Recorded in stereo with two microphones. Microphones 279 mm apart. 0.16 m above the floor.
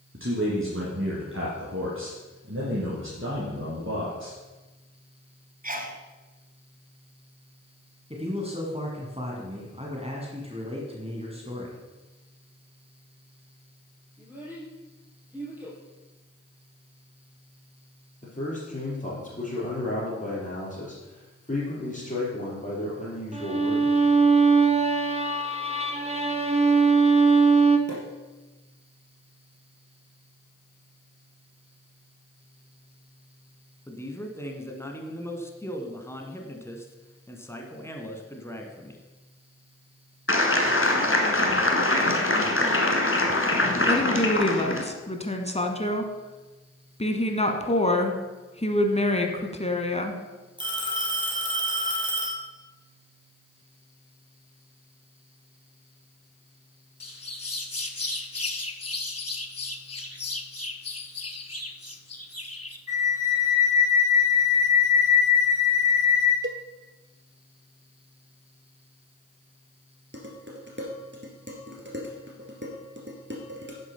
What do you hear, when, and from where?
0.1 s a man speaking: 50° right (ahead or behind), 1.9 m; by 4.4 s 45° right (ahead or behind), 4 m
5.6 s a sneeze: 30° right (ahead or behind), 1.4 m
8.1 s a man speaking: 20° right (ahead or behind), 1.6 m
14.2 s a child speaking: 5° right (ahead or behind), 4.5 m
18.2 s a man speaking: 30° left (ahead or behind), 4.5 m
23.3 s a violin: 25° right (ahead or behind), 0.8 m
27.9 s a pop: 65° right (ahead or behind), 3 m
33.9 s a man speaking: 10° left (ahead or behind), 1.4 m
40.3 s a clap: 50° left (ahead or behind), 1.4 m
43.9 s a woman speaking: 25° left (ahead or behind), 1.2 m
50.6 s a phone ringing: 15° right (ahead or behind), 2.5 m
57.0 s a bird: 60° left (ahead or behind), 0.9 m
62.9 s a flute: 55° right (ahead or behind), 5 m
66.4 s a cowbell: 45° right (ahead or behind), 0.6 m
70.1 s dishes clattering: 40° right (ahead or behind), 2 m